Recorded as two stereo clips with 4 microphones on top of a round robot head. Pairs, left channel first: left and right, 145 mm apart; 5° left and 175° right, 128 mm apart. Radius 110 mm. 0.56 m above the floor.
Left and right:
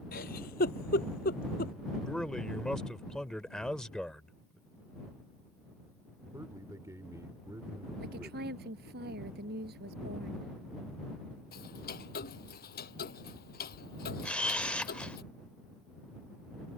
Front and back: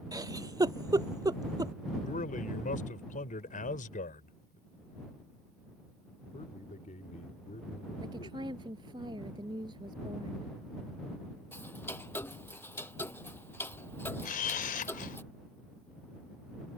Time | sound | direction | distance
0.1 | a giggle | 125° left | ?
2.1 | a man speaking | 5° left | ?
6.3 | a man speaking | 20° right | ?
8.0 | a woman speaking | 110° right | ?
11.5 | ticking | 80° left | ?
14.2 | a camera shutter | 10° left | ?